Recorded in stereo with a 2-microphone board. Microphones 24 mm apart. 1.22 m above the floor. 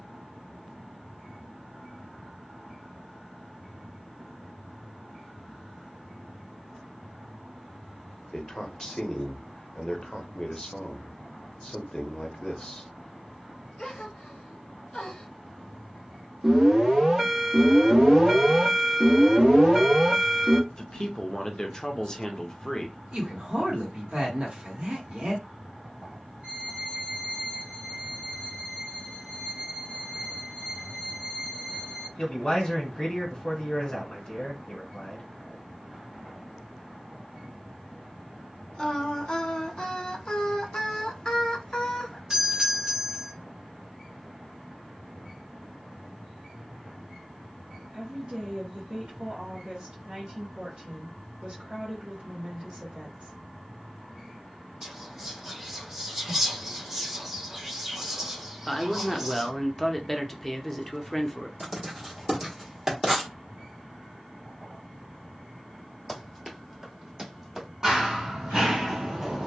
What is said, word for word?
They talked singing, and their talk made a song, something like this. The people wanted their troubles handled free. You can hardly be bad enough for that yet. You'll be wiser and greedier before the year is out, my dear, he replied. Uh, uh, uh, uh, uh, uh, uh. Every day of the fateful August nineteen fourteen was crowded with momentous events. I was not well and thought it better to pay a visit to a friend for it.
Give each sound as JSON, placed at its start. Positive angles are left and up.
{"t": 8.3, "sound": "a man speaking", "side_deg": 35, "distance_m": 0.7}
{"t": 13.8, "sound": "a gasp", "side_deg": 40, "distance_m": 0.6}
{"t": 16.4, "sound": "an alarm", "side_deg": -30, "distance_m": 1.1}
{"t": 20.7, "sound": "a man speaking", "side_deg": 30, "distance_m": 0.5}
{"t": 23.1, "sound": "a man speaking", "side_deg": -60, "distance_m": 1.1}
{"t": 26.4, "sound": "a violin", "side_deg": -50, "distance_m": 1.4}
{"t": 32.2, "sound": "a man speaking", "side_deg": 40, "distance_m": 1.0}
{"t": 38.8, "sound": "singing", "side_deg": 35, "distance_m": 0.6}
{"t": 42.3, "sound": "a doorbell", "side_deg": -25, "distance_m": 1.0}
{"t": 47.9, "sound": "a woman speaking", "side_deg": -55, "distance_m": 0.9}
{"t": 54.8, "sound": "whispering", "side_deg": -15, "distance_m": 0.9}
{"t": 58.7, "sound": "a man speaking", "side_deg": 10, "distance_m": 0.5}
{"t": 61.6, "sound": "writing", "side_deg": -15, "distance_m": 0.9}
{"t": 66.1, "sound": "running footsteps", "side_deg": 0, "distance_m": 1.3}
{"t": 67.8, "sound": "running footsteps", "side_deg": -25, "distance_m": 1.5}